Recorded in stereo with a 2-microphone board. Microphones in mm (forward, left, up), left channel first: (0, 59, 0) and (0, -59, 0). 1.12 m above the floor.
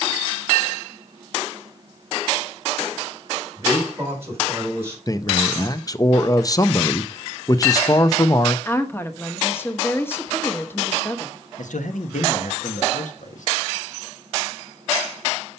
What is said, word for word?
Great thoughts of fatherless Saint Mary acts, or of somebody which is far from our. Our part of London is so very superior to most other. As to having been there from the first place.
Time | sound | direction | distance
3.6 | a man speaking | 20° right (ahead or behind) | 4.5 m
5.1 | a man speaking | 30° left (ahead or behind) | 0.7 m
8.7 | a woman speaking | 15° left (ahead or behind) | 1.1 m
11.6 | a man speaking | 85° left | 1.3 m